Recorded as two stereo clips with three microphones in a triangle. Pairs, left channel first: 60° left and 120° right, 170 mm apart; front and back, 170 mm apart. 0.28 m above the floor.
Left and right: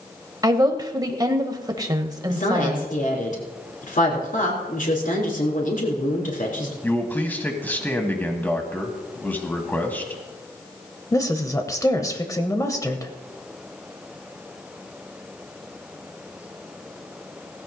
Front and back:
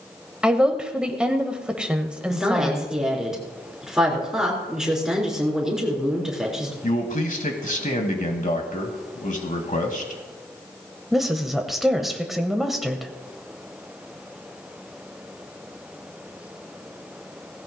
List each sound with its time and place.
0.4 s a woman speaking: 105° right, 1.2 m
2.3 s a woman speaking: 95° left, 4 m
6.8 s a man speaking: 15° right, 1.6 m
11.1 s a woman speaking: 95° left, 1.0 m